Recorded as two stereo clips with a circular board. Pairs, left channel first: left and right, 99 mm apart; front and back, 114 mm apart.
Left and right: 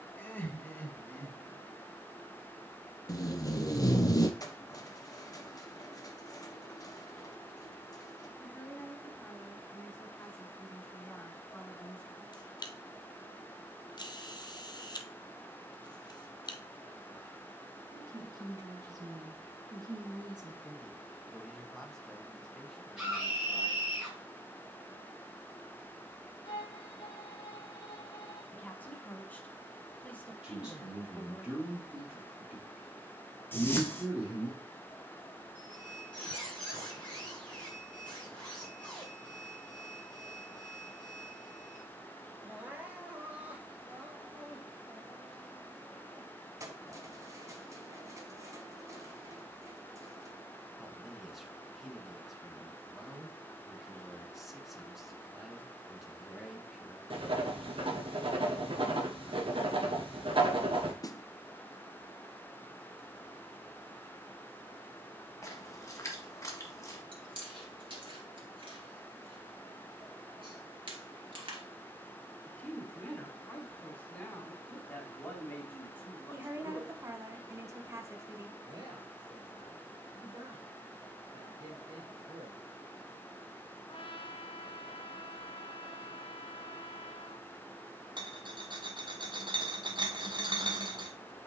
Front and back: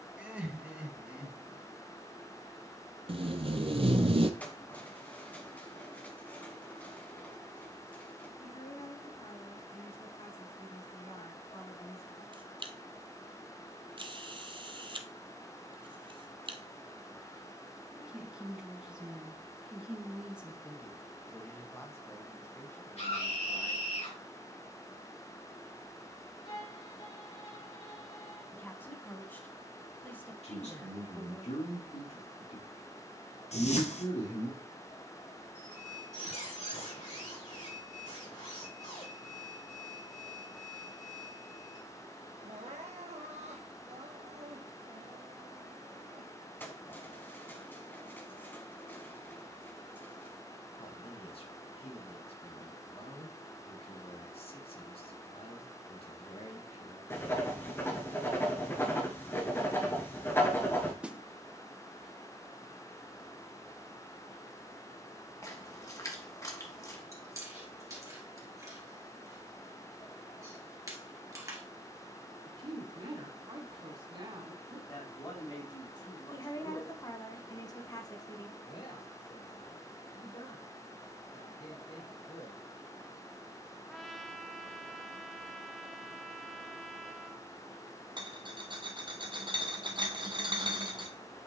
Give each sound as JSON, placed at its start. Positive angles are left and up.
{"t": 0.2, "sound": "laughter", "azimuth_deg": 120, "distance_m": 1.3}
{"t": 3.1, "sound": "tape being pulled", "azimuth_deg": 140, "distance_m": 0.8}
{"t": 4.4, "sound": "keys jangling", "azimuth_deg": 70, "distance_m": 1.1}
{"t": 8.4, "sound": "a woman speaking", "azimuth_deg": 15, "distance_m": 2.5}
{"t": 12.3, "sound": "a camera shutter", "azimuth_deg": 135, "distance_m": 0.9}
{"t": 17.9, "sound": "a woman speaking", "azimuth_deg": -105, "distance_m": 1.4}
{"t": 20.6, "sound": "a man speaking", "azimuth_deg": 15, "distance_m": 1.1}
{"t": 23.0, "sound": "a scream", "azimuth_deg": -10, "distance_m": 4.0}
{"t": 26.4, "sound": "a violin", "azimuth_deg": 40, "distance_m": 3.5}
{"t": 28.5, "sound": "a woman speaking", "azimuth_deg": 45, "distance_m": 1.1}
{"t": 30.4, "sound": "a man speaking", "azimuth_deg": -15, "distance_m": 4.5}
{"t": 33.5, "sound": "a whoosh", "azimuth_deg": 20, "distance_m": 1.3}
{"t": 35.5, "sound": "a squeak", "azimuth_deg": 10, "distance_m": 5.0}
{"t": 42.4, "sound": "crying", "azimuth_deg": -165, "distance_m": 1.1}
{"t": 46.6, "sound": "keys jangling", "azimuth_deg": -60, "distance_m": 1.2}
{"t": 50.8, "sound": "a man speaking", "azimuth_deg": -5, "distance_m": 1.7}
{"t": 57.1, "sound": "writing", "azimuth_deg": -70, "distance_m": 1.4}
{"t": 61.0, "sound": "a snare drum", "azimuth_deg": 105, "distance_m": 0.5}
{"t": 65.4, "sound": "a splash", "azimuth_deg": 50, "distance_m": 1.6}
{"t": 67.1, "sound": "chewing", "azimuth_deg": -120, "distance_m": 2.5}
{"t": 72.5, "sound": "a woman speaking", "azimuth_deg": 155, "distance_m": 2.5}
{"t": 74.9, "sound": "a man speaking", "azimuth_deg": 30, "distance_m": 2.0}
{"t": 76.3, "sound": "a woman speaking", "azimuth_deg": -45, "distance_m": 1.3}
{"t": 78.6, "sound": "a man speaking", "azimuth_deg": -40, "distance_m": 3.5}
{"t": 83.9, "sound": "a trumpet", "azimuth_deg": 90, "distance_m": 0.6}
{"t": 88.2, "sound": "a rattle", "azimuth_deg": -130, "distance_m": 1.3}